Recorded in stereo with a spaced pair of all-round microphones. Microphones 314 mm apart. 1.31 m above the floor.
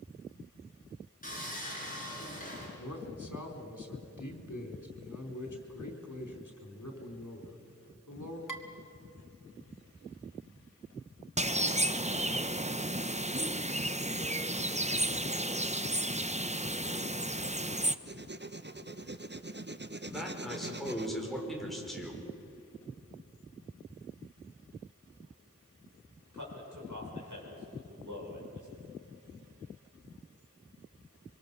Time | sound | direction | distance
1.2 | sawing | 25° left (ahead or behind) | 8 m
2.8 | a man speaking | 70° left (ahead or behind) | 4 m
8.5 | dishes clattering | 75° left (ahead or behind) | 1.8 m
11.4 | a bird | 20° right (ahead or behind) | 0.6 m
18.1 | writing | 35° right (ahead or behind) | 0.6 m
20.1 | a man speaking | centre (ahead or behind) | 5 m
26.3 | a man speaking | 70° right (ahead or behind) | 6.5 m